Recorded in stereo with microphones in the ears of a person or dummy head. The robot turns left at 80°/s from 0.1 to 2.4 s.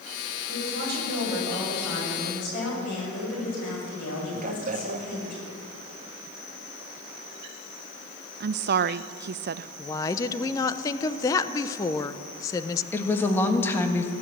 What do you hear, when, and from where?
0.5 s a woman speaking: 90° right, 6.5 m; by 5.3 s 115° left, 6.5 m
4.3 s a man speaking: 40° right (ahead or behind), 1.0 m
8.4 s a woman speaking: 55° right (ahead or behind), 0.5 m
9.8 s a woman speaking: 15° left (ahead or behind), 0.6 m
12.9 s a woman speaking: 10° left (ahead or behind), 1.4 m